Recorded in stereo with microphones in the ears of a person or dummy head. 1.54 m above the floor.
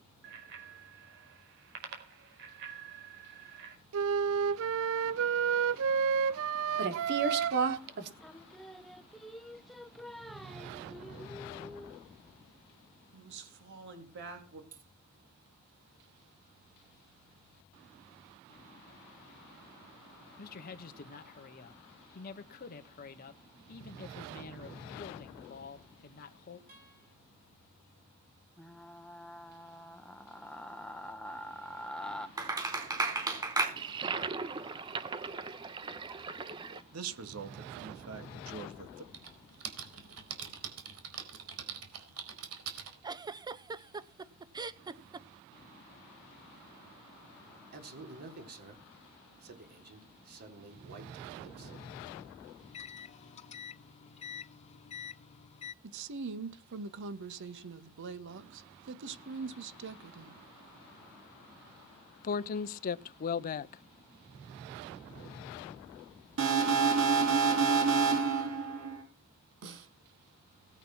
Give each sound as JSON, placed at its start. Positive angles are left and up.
{"t": 0.2, "sound": "a bicycle bell", "side_deg": -70, "distance_m": 4.5}
{"t": 3.9, "sound": "a flute", "side_deg": -75, "distance_m": 0.6}
{"t": 6.8, "sound": "a woman speaking", "side_deg": -60, "distance_m": 3.5}
{"t": 8.2, "sound": "singing", "side_deg": 0, "distance_m": 0.8}
{"t": 13.1, "sound": "a woman speaking", "side_deg": -65, "distance_m": 3.0}
{"t": 14.7, "sound": "a dropped coin", "side_deg": -15, "distance_m": 3.5}
{"t": 20.4, "sound": "a man speaking", "side_deg": 50, "distance_m": 1.6}
{"t": 26.7, "sound": "a guitar", "side_deg": -45, "distance_m": 9.0}
{"t": 28.6, "sound": "frying", "side_deg": 5, "distance_m": 1.1}
{"t": 32.4, "sound": "a clap", "side_deg": -20, "distance_m": 4.0}
{"t": 33.8, "sound": "a toilet flushing", "side_deg": -25, "distance_m": 1.1}
{"t": 36.9, "sound": "a man speaking", "side_deg": -85, "distance_m": 2.5}
{"t": 39.1, "sound": "typing on a keyboard", "side_deg": -80, "distance_m": 4.0}
{"t": 43.0, "sound": "a giggle", "side_deg": -20, "distance_m": 0.8}
{"t": 47.7, "sound": "a man speaking", "side_deg": -55, "distance_m": 3.5}
{"t": 52.6, "sound": "a microwave", "side_deg": 35, "distance_m": 0.5}
{"t": 55.8, "sound": "a woman speaking", "side_deg": -65, "distance_m": 1.8}
{"t": 62.2, "sound": "a woman speaking", "side_deg": 45, "distance_m": 0.9}
{"t": 66.4, "sound": "an alarm", "side_deg": -70, "distance_m": 5.5}
{"t": 69.6, "sound": "a snare drum", "side_deg": -70, "distance_m": 3.5}